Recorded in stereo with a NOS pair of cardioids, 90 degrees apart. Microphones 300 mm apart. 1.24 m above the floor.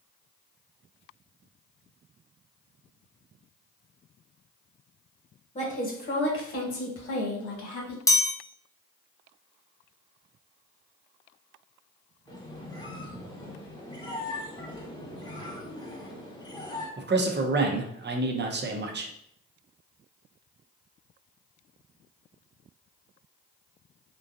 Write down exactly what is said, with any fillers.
Let his frolic fancy play like a happy... Of Christopher Wren, I need not say much.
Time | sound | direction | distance
5.5 | a woman speaking | 20° left | 1.1 m
8.1 | a chime | 10° left | 0.6 m
12.3 | a squeak | 15° left | 1.2 m
17.0 | a man speaking | 35° right | 0.7 m